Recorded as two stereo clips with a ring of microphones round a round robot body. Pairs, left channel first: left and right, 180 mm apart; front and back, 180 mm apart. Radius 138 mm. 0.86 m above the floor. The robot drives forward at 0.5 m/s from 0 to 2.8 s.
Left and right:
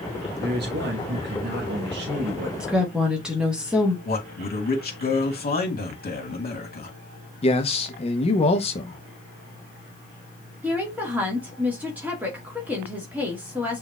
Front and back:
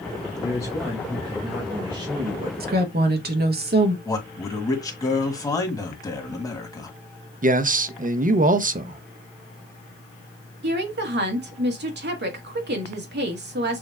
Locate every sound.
0.4 s a man speaking: 70° right, 1.3 m; by 2.5 s 120° right, 1.4 m
2.6 s a woman speaking: 175° right, 1.2 m
4.0 s a man speaking: 70° left, 1.7 m
7.4 s a man speaking: 145° left, 0.8 m
10.6 s a woman speaking: 170° right, 1.7 m